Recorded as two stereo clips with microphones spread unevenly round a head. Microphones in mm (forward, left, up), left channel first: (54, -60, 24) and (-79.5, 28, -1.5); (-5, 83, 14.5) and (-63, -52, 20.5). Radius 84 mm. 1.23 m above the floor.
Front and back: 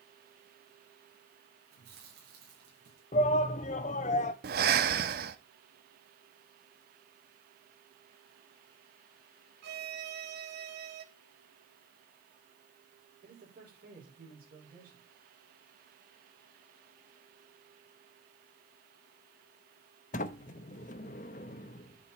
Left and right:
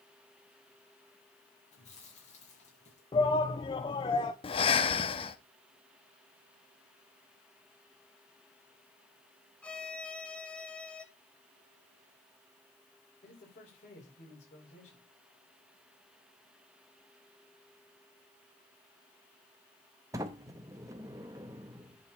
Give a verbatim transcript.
First phase of human civilization.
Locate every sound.
1.7 s chewing: 110° left, 5.5 m
3.1 s a shout: 15° left, 0.5 m
4.4 s breathing: 115° left, 0.9 m
9.6 s a violin: 150° left, 1.6 m
13.2 s a man speaking: 105° left, 5.5 m
20.1 s a sliding door: 45° right, 0.7 m